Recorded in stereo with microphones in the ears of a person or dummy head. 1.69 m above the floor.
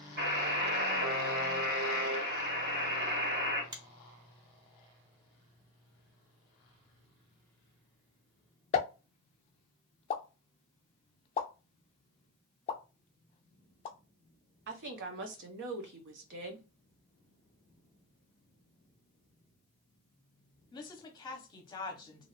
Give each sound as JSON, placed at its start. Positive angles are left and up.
{"t": 0.2, "sound": "a buzzer", "side_deg": -45, "distance_m": 2.0}
{"t": 3.7, "sound": "a finger snap", "side_deg": -25, "distance_m": 0.6}
{"t": 8.7, "sound": "a pop", "side_deg": 35, "distance_m": 0.5}
{"t": 14.7, "sound": "a woman speaking", "side_deg": -60, "distance_m": 0.8}
{"t": 20.7, "sound": "a woman speaking", "side_deg": 20, "distance_m": 0.8}